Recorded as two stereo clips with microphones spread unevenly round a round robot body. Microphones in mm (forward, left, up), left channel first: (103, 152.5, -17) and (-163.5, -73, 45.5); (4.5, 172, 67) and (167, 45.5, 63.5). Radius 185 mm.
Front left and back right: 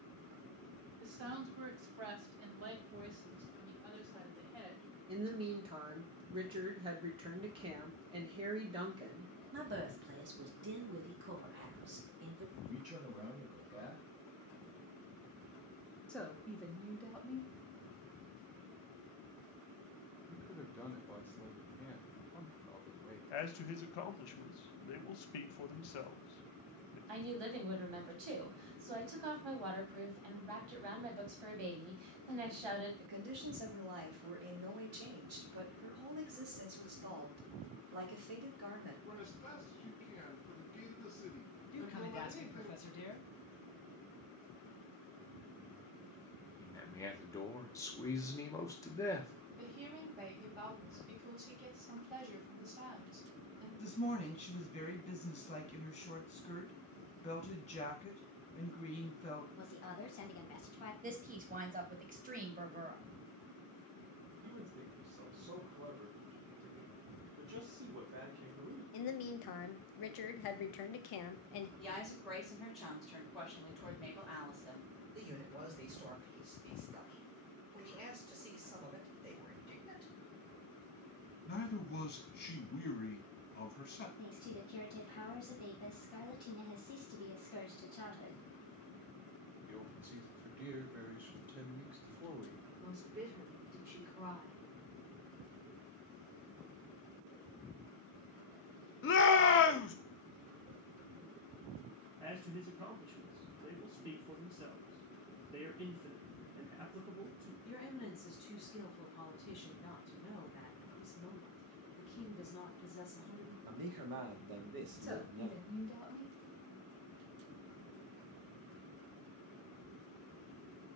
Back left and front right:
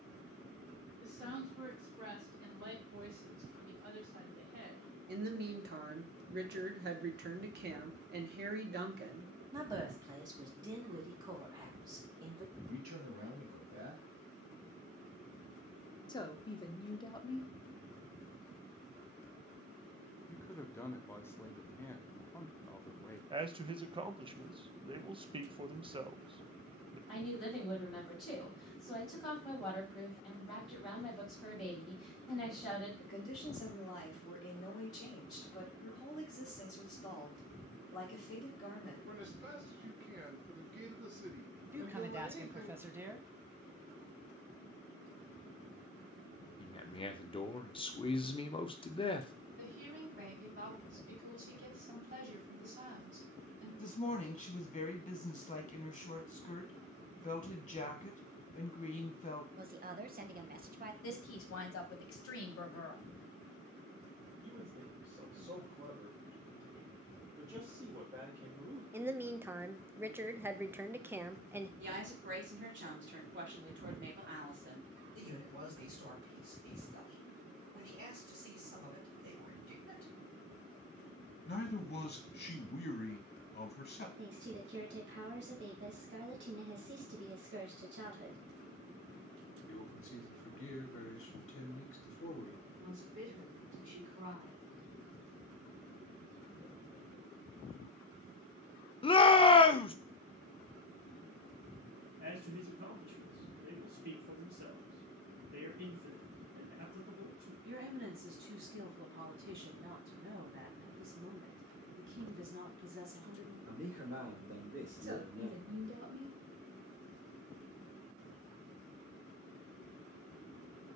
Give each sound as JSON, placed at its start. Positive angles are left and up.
{"t": 1.0, "sound": "a woman speaking", "azimuth_deg": -150, "distance_m": 0.8}
{"t": 5.1, "sound": "a woman speaking", "azimuth_deg": -60, "distance_m": 0.6}
{"t": 9.5, "sound": "a woman speaking", "azimuth_deg": -85, "distance_m": 0.7}
{"t": 12.6, "sound": "a man speaking", "azimuth_deg": -75, "distance_m": 1.6}
{"t": 16.1, "sound": "a woman speaking", "azimuth_deg": 100, "distance_m": 0.6}
{"t": 20.3, "sound": "a man speaking", "azimuth_deg": 80, "distance_m": 0.5}
{"t": 23.3, "sound": "a man speaking", "azimuth_deg": 30, "distance_m": 0.6}
{"t": 27.1, "sound": "a woman speaking", "azimuth_deg": -145, "distance_m": 1.1}
{"t": 33.0, "sound": "a woman speaking", "azimuth_deg": -150, "distance_m": 0.9}
{"t": 39.0, "sound": "a man speaking", "azimuth_deg": -20, "distance_m": 1.5}
{"t": 41.7, "sound": "a man speaking", "azimuth_deg": 40, "distance_m": 0.8}
{"t": 46.6, "sound": "a man speaking", "azimuth_deg": 95, "distance_m": 0.6}
{"t": 49.6, "sound": "a woman speaking", "azimuth_deg": -70, "distance_m": 2.0}
{"t": 53.8, "sound": "a woman speaking", "azimuth_deg": 95, "distance_m": 1.1}
{"t": 59.6, "sound": "a woman speaking", "azimuth_deg": 5, "distance_m": 0.8}
{"t": 61.0, "sound": "a woman speaking", "azimuth_deg": 150, "distance_m": 0.8}
{"t": 64.4, "sound": "a man speaking", "azimuth_deg": -100, "distance_m": 0.8}
{"t": 68.9, "sound": "a woman speaking", "azimuth_deg": 45, "distance_m": 0.6}
{"t": 71.8, "sound": "a woman speaking", "azimuth_deg": -45, "distance_m": 1.5}
{"t": 75.1, "sound": "a man speaking", "azimuth_deg": -70, "distance_m": 2.0}
{"t": 81.5, "sound": "a man speaking", "azimuth_deg": 100, "distance_m": 1.0}
{"t": 84.2, "sound": "a woman speaking", "azimuth_deg": -30, "distance_m": 1.3}
{"t": 89.7, "sound": "a man speaking", "azimuth_deg": 130, "distance_m": 0.8}
{"t": 92.8, "sound": "a woman speaking", "azimuth_deg": -70, "distance_m": 1.9}
{"t": 99.0, "sound": "a shout", "azimuth_deg": 75, "distance_m": 0.5}
{"t": 102.2, "sound": "a man speaking", "azimuth_deg": -80, "distance_m": 1.8}
{"t": 107.7, "sound": "a woman speaking", "azimuth_deg": -25, "distance_m": 1.6}
{"t": 113.7, "sound": "a man speaking", "azimuth_deg": -100, "distance_m": 0.6}
{"t": 115.0, "sound": "a woman speaking", "azimuth_deg": -45, "distance_m": 1.4}